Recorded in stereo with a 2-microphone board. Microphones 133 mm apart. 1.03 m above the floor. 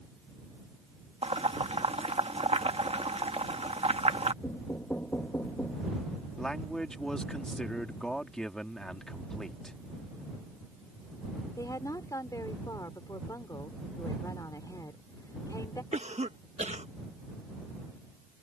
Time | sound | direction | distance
1.2 | boiling | 45° right (ahead or behind) | ?
4.4 | knocking | 15° left (ahead or behind) | ?
6.4 | a man speaking | 5° left (ahead or behind) | ?
11.6 | a woman speaking | 25° left (ahead or behind) | ?
15.9 | a cough | 55° right (ahead or behind) | ?